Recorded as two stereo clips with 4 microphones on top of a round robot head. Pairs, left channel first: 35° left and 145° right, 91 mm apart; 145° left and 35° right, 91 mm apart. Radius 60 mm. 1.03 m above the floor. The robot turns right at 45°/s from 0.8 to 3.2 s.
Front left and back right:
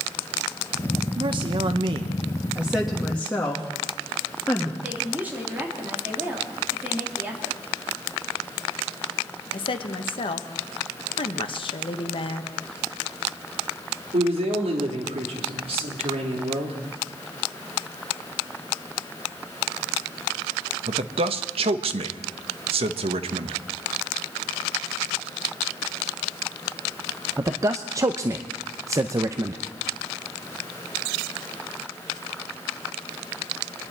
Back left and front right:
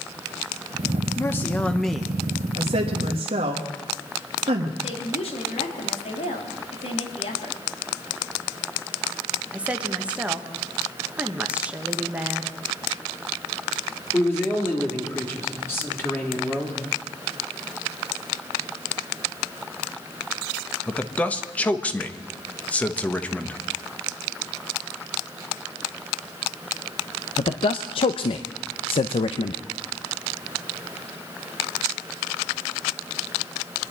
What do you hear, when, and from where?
1.2 s a man speaking: 160° right, 0.9 m; by 2.2 s 115° right, 0.9 m
2.5 s a woman speaking: 70° right, 1.2 m; by 4.7 s 40° right, 1.2 m
4.8 s a woman speaking: 145° left, 3 m
9.5 s a woman speaking: 40° left, 1.2 m
14.1 s a man speaking: 150° right, 3.5 m
20.9 s a man speaking: 140° right, 1.0 m
27.4 s a man speaking: 160° left, 0.6 m